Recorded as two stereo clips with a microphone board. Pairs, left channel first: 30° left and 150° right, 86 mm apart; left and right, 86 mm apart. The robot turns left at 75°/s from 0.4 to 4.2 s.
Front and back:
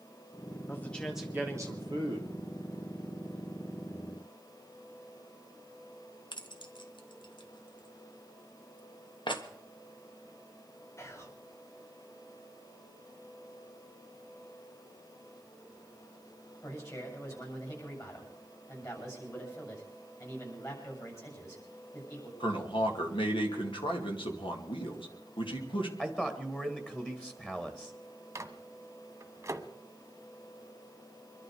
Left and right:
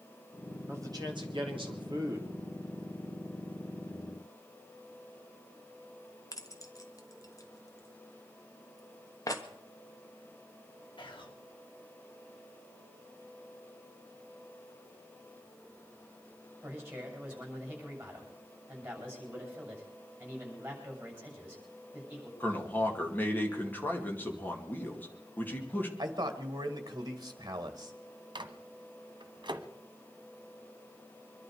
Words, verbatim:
How's the chance of getting some food? For his chair, there was one with a hickory bottom, and doubtless he would have filled it, and even lapped over its edges with equal... Colonel Hawker made a contrivance upon wheels, which he pushed... I thought you were in the Caliph's palace.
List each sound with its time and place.
0.7 s a man speaking: 30° right, 3 m; by 2.4 s 155° right, 3 m
6.3 s keys jangling: 45° left, 1.4 m
11.0 s whispering: 85° left, 1.0 m
16.6 s a man speaking: 20° right, 7.5 m
22.4 s a man speaking: 20° left, 2.5 m
26.0 s a man speaking: 45° right, 1.8 m
28.4 s a microwave: 100° right, 1.2 m